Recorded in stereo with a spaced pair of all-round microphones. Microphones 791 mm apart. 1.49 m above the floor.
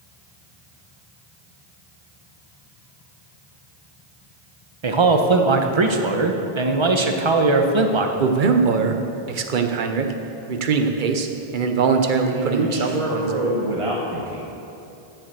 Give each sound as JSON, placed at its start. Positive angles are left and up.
{"t": 4.8, "sound": "a man speaking", "side_deg": -35, "distance_m": 0.9}
{"t": 8.2, "sound": "a man speaking", "side_deg": -85, "distance_m": 1.0}
{"t": 12.3, "sound": "a man speaking", "side_deg": -40, "distance_m": 1.0}